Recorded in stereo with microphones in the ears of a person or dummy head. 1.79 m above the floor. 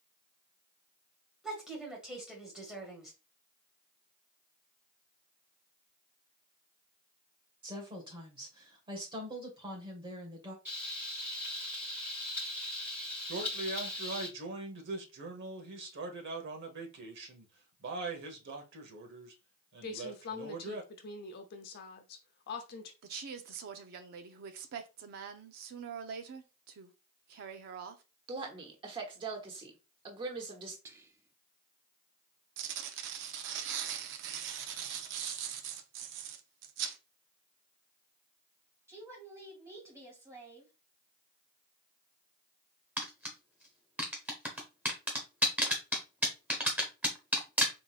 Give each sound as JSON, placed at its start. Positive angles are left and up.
{"t": 1.4, "sound": "a woman speaking", "side_deg": -5, "distance_m": 1.8}
{"t": 7.6, "sound": "a woman speaking", "side_deg": -25, "distance_m": 1.7}
{"t": 10.7, "sound": "frying", "side_deg": -10, "distance_m": 2.5}
{"t": 13.3, "sound": "a man speaking", "side_deg": -60, "distance_m": 1.0}
{"t": 19.8, "sound": "a woman speaking", "side_deg": 65, "distance_m": 0.7}
{"t": 23.0, "sound": "a woman speaking", "side_deg": -55, "distance_m": 0.7}
{"t": 28.3, "sound": "a woman speaking", "side_deg": -30, "distance_m": 1.1}
{"t": 30.9, "sound": "whispering", "side_deg": -15, "distance_m": 0.6}
{"t": 32.6, "sound": "tearing paper", "side_deg": -60, "distance_m": 0.5}
{"t": 38.9, "sound": "a woman speaking", "side_deg": -10, "distance_m": 2.0}
{"t": 43.0, "sound": "tapping", "side_deg": -5, "distance_m": 0.9}